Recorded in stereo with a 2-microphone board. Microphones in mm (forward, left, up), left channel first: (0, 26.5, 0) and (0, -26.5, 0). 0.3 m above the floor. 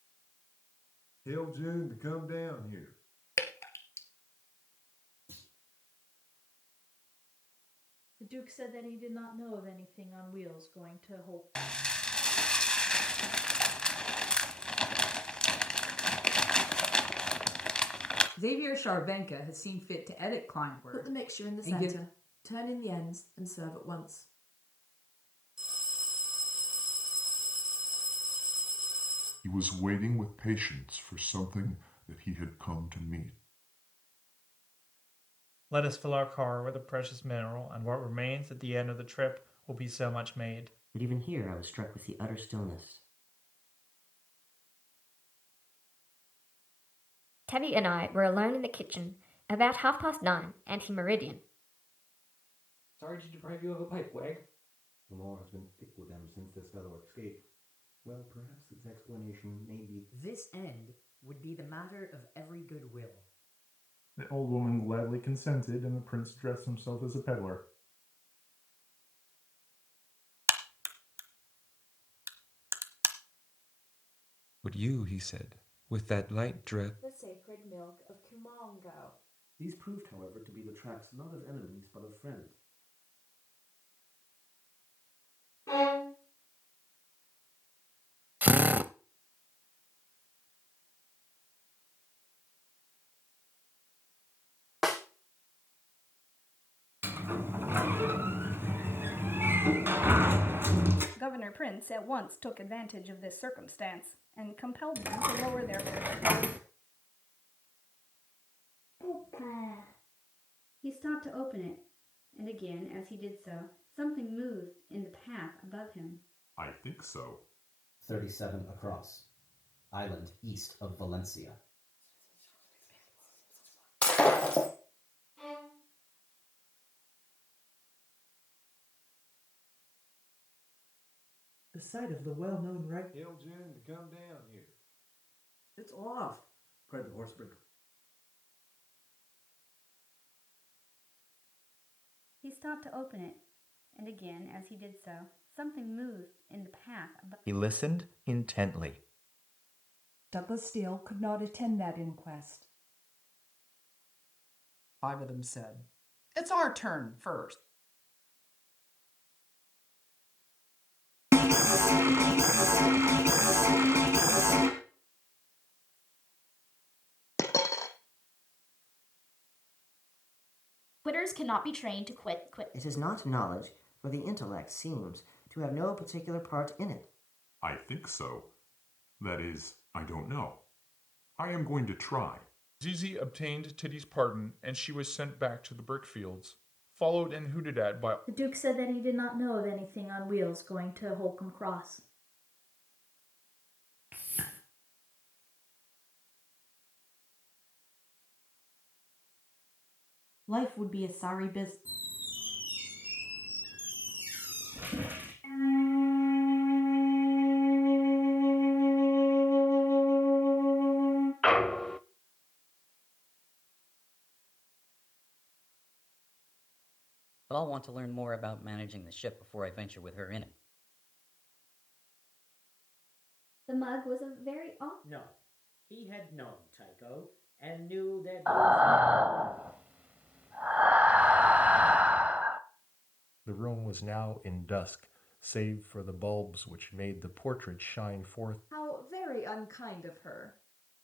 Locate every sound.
1.2 s a man speaking: 65° left (ahead or behind), 4 m
3.4 s dripping: 55° left (ahead or behind), 1.6 m
5.3 s a clunk: 45° right (ahead or behind), 5 m
8.2 s a woman speaking: 15° right (ahead or behind), 4.5 m
11.6 s dishes clattering: 15° left (ahead or behind), 1.1 m
18.4 s a woman speaking: 70° left (ahead or behind), 3.5 m
20.9 s a woman speaking: 70° left (ahead or behind), 3.5 m
25.6 s a bell: 10° right (ahead or behind), 7.5 m
29.4 s a man speaking: 30° right (ahead or behind), 1.9 m
35.7 s a man speaking: 10° right (ahead or behind), 1.5 m
40.9 s a man speaking: 35° right (ahead or behind), 1.9 m
47.5 s a woman speaking: 30° right (ahead or behind), 1.3 m
53.0 s a man speaking: 40° left (ahead or behind), 7 m
55.1 s a man speaking: 35° right (ahead or behind), 6.5 m
60.1 s a man speaking: 55° left (ahead or behind), 3 m
64.2 s a man speaking: 45° left (ahead or behind), 1.8 m
70.5 s a crack: 55° right (ahead or behind), 1.3 m
74.6 s a man speaking: 10° left (ahead or behind), 0.9 m
77.0 s a woman speaking: 80° left, 9 m
79.6 s a man speaking: 55° right (ahead or behind), 3 m
85.7 s a violin: 85° left, 9 m
88.4 s a drill: 35° right (ahead or behind), 0.6 m
94.8 s a snare drum: 5° right (ahead or behind), 6 m
97.0 s a sliding door: 45° right (ahead or behind), 1.9 m
101.2 s a woman speaking: 30° left (ahead or behind), 1.6 m
105.0 s a dropped coin: 35° right (ahead or behind), 2 m
109.0 s a child speaking: 80° left, 4 m
110.8 s a woman speaking: 5° right (ahead or behind), 5 m
116.6 s a man speaking: 60° left (ahead or behind), 2.5 m
118.0 s a man speaking: 85° left, 8.5 m
122.0 s whispering: 35° left (ahead or behind), 6 m
124.0 s breaking glass: 20° left (ahead or behind), 5 m
125.4 s a violin: 5° left (ahead or behind), 3.5 m
131.7 s a woman speaking: 40° right (ahead or behind), 4 m
133.1 s a man speaking: 20° right (ahead or behind), 8 m
135.8 s a man speaking: 70° left (ahead or behind), 4.5 m
142.4 s a woman speaking: 35° right (ahead or behind), 2 m
147.5 s a man speaking: 25° right (ahead or behind), 1.0 m
150.3 s a woman speaking: 45° right (ahead or behind), 1.3 m
155.0 s a woman speaking: centre (ahead or behind), 1.9 m
161.3 s an alarm: 60° right (ahead or behind), 3 m
167.4 s a dropped coin: 75° left (ahead or behind), 1.7 m
171.1 s a woman speaking: 10° left (ahead or behind), 2.5 m
172.7 s a man speaking: 60° left (ahead or behind), 2.5 m
177.6 s a man speaking: 50° left (ahead or behind), 2 m
182.8 s a man speaking: 15° right (ahead or behind), 1.1 m
188.3 s a woman speaking: 50° right (ahead or behind), 3.5 m
194.1 s a whoosh: 30° right (ahead or behind), 4 m
200.5 s a woman speaking: 25° left (ahead or behind), 1.8 m
201.8 s a squeak: 35° right (ahead or behind), 2.5 m
205.4 s a flute: 60° left (ahead or behind), 1.8 m
211.4 s a clunk: 10° left (ahead or behind), 0.6 m
217.5 s a man speaking: 20° left (ahead or behind), 1.0 m
223.7 s a woman speaking: 15° right (ahead or behind), 6.5 m
225.0 s a man speaking: 40° left (ahead or behind), 4.5 m
228.5 s breathing: 25° right (ahead or behind), 0.8 m
233.5 s a man speaking: 35° left (ahead or behind), 1.0 m
238.7 s a woman speaking: 70° left (ahead or behind), 4 m